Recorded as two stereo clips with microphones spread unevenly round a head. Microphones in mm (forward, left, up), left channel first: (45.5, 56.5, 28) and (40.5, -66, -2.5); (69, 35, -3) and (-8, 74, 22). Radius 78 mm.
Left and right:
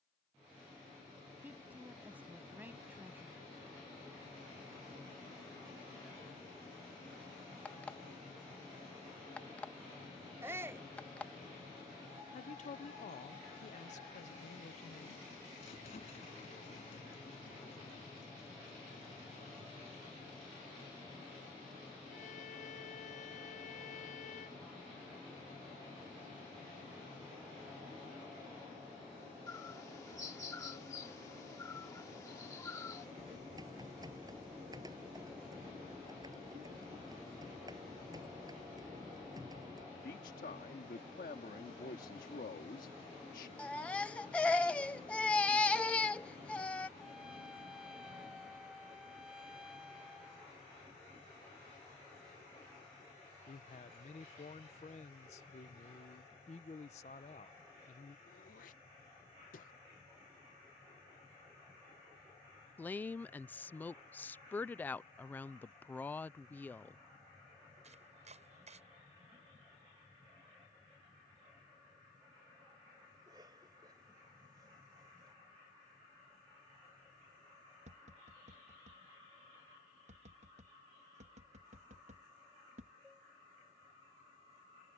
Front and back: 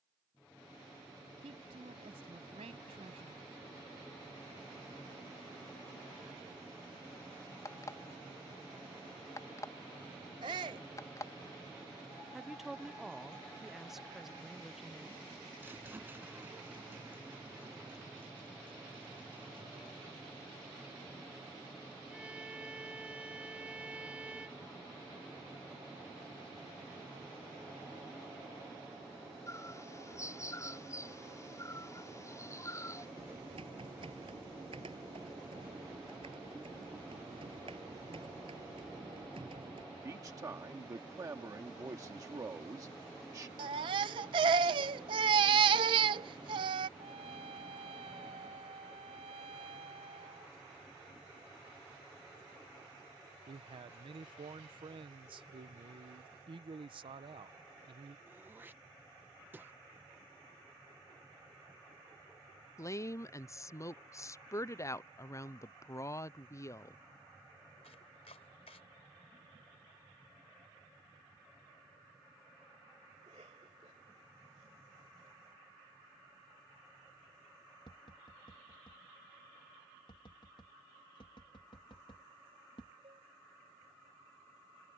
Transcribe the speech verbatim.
Picture as your great treasure. Hey! Have you told me all? He asked presently, looking at me. Each time the clamoring voices rose, she... He had many foreign friends whom they eagerly sought out, and flame and smoke spurted out around the broad wheel.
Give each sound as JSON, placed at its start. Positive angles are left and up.
{"t": 1.4, "sound": "a woman speaking", "azimuth_deg": -170}
{"t": 7.7, "sound": "an alarm clock", "azimuth_deg": 30}
{"t": 10.4, "sound": "a shout", "azimuth_deg": -170}
{"t": 12.3, "sound": "a woman speaking", "azimuth_deg": 65}
{"t": 15.6, "sound": "a squeak", "azimuth_deg": 100}
{"t": 22.1, "sound": "a violin", "azimuth_deg": 80}
{"t": 29.5, "sound": "a bird", "azimuth_deg": 30}
{"t": 33.2, "sound": "typing on a keyboard", "azimuth_deg": -160}
{"t": 40.0, "sound": "a man speaking", "azimuth_deg": 110}
{"t": 43.6, "sound": "a baby crying", "azimuth_deg": 165}
{"t": 47.0, "sound": "a trumpet", "azimuth_deg": 180}
{"t": 53.5, "sound": "a man speaking", "azimuth_deg": 135}
{"t": 58.3, "sound": "throat clearing", "azimuth_deg": 90}
{"t": 62.8, "sound": "a woman speaking", "azimuth_deg": 5}
{"t": 67.8, "sound": "chopping", "azimuth_deg": -65}
{"t": 73.1, "sound": "a cough", "azimuth_deg": -160}
{"t": 77.9, "sound": "tapping", "azimuth_deg": -75}
{"t": 83.0, "sound": "dishes clattering", "azimuth_deg": -175}